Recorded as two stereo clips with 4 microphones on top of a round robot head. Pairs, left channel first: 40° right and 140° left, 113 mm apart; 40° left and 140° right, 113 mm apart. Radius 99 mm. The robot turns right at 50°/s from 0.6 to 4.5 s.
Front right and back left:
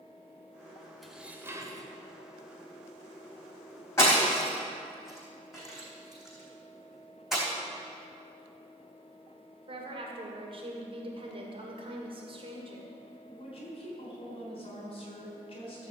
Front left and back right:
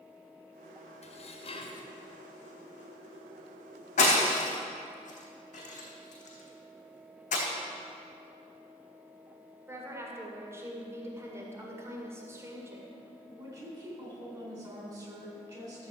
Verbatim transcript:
Forever afterward, she would be dependent on the kindness of strangers. Would you keep a hold on his arm, sir, just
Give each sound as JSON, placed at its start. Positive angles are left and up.
{"t": 1.0, "sound": "dishes clattering", "azimuth_deg": 50, "distance_m": 1.3}
{"t": 4.0, "sound": "breaking glass", "azimuth_deg": 25, "distance_m": 3.5}
{"t": 9.7, "sound": "a woman speaking", "azimuth_deg": 160, "distance_m": 2.0}
{"t": 13.3, "sound": "a woman speaking", "azimuth_deg": -80, "distance_m": 4.0}